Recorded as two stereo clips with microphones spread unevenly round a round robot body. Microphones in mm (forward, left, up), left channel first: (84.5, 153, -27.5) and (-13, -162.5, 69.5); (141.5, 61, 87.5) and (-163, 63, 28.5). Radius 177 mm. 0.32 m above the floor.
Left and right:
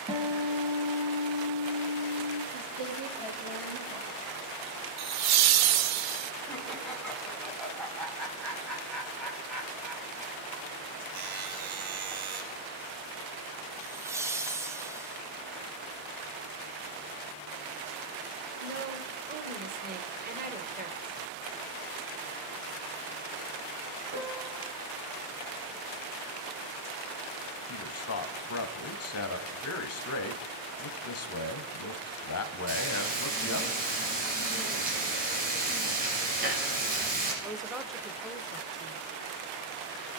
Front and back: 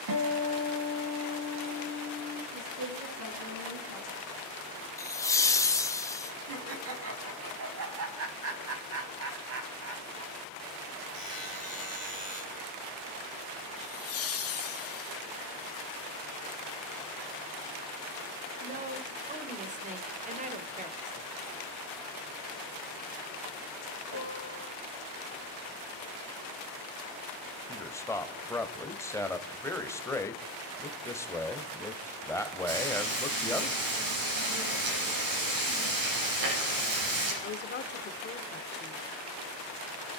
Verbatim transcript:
And I don't care. Peter stopped abruptly, sat up very straight, looked this way, looked that way, and looked the other. I was about to propose that to you.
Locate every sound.
0.1 s a guitar: 175° left, 2 m
2.5 s a woman speaking: 135° right, 5.5 m
5.0 s laughter: 90° right, 1.0 m
6.5 s laughter: 150° left, 3 m
11.2 s a buzzer: 115° right, 4 m
13.8 s laughter: 5° right, 1.7 m
18.6 s a woman speaking: straight behind, 1.6 m
24.1 s a piano: 170° right, 7.5 m
27.7 s a man speaking: 85° left, 1.5 m
32.7 s frying: 175° right, 8 m
37.4 s a woman speaking: 25° left, 1.0 m